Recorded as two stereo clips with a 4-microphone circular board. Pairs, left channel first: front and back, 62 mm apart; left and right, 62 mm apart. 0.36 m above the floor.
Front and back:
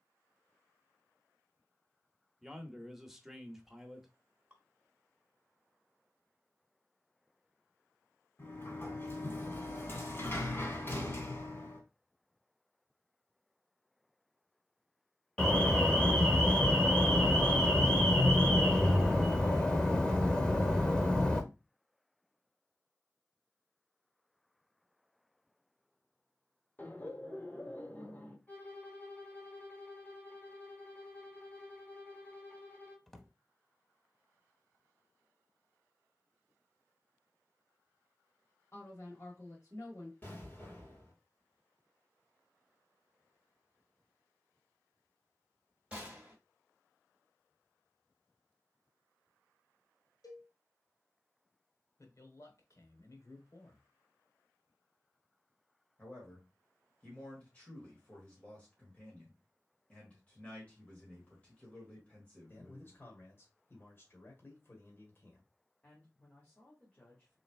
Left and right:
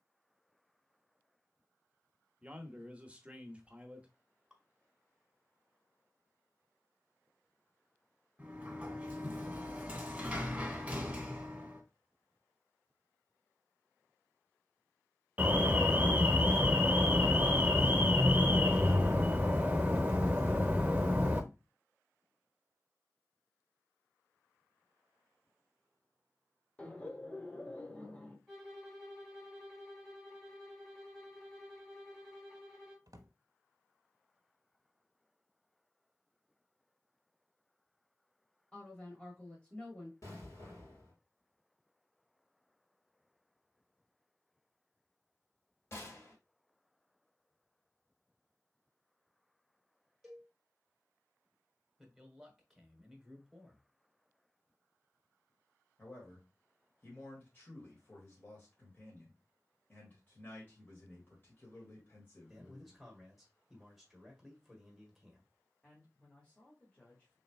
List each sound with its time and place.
2.4 s a man speaking: 105° right, 0.8 m
4.5 s dripping: 150° right, 1.3 m
8.4 s a sliding door: 25° right, 1.5 m
15.4 s an alarm: 55° right, 1.0 m
26.8 s laughter: 35° left, 1.0 m
28.5 s a violin: 5° right, 1.3 m
33.1 s a drawer: 90° right, 0.6 m
38.7 s a woman speaking: 20° left, 1.5 m
40.2 s an explosion: 60° left, 2.5 m
45.9 s a gunshot: 115° left, 2 m
50.2 s a cowbell: straight ahead, 1.6 m
52.0 s a man speaking: straight ahead, 1.3 m
56.0 s a man speaking: 55° left, 1.7 m
62.5 s a man speaking: straight ahead, 1.6 m
65.8 s a man speaking: 45° left, 1.6 m